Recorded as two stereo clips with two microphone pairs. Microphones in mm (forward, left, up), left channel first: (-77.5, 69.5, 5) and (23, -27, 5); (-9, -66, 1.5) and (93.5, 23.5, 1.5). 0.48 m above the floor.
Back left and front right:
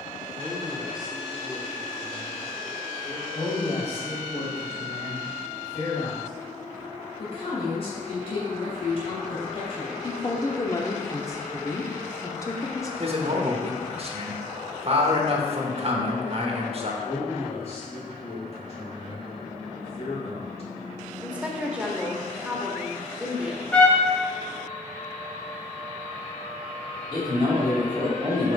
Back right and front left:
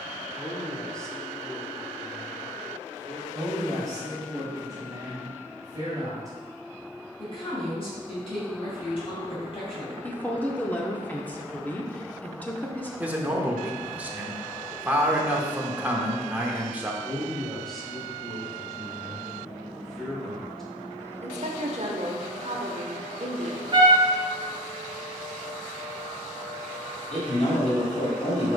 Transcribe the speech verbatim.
yes, it would, countryman. Fear not. The Communes had taken refuge on her protection. He folded the leather case of the leaf and took it as his normal weakness, and far enough from common, I am sorry. Inspector General, Cavalry, India. It can only report only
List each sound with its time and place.
0.4 s a man speaking: 90° right, 1.2 m; by 3.2 s 95° left, 1.7 m
3.3 s a man speaking: 105° left, 2.5 m
7.2 s a man speaking: 175° left, 2.5 m
10.0 s a woman speaking: 155° left, 0.8 m
13.0 s a man speaking: 30° right, 0.9 m
17.0 s a man speaking: 135° left, 1.7 m
21.2 s a woman speaking: 40° left, 1.0 m
23.7 s a trumpet: 65° left, 0.9 m
27.1 s a man speaking: 105° right, 1.8 m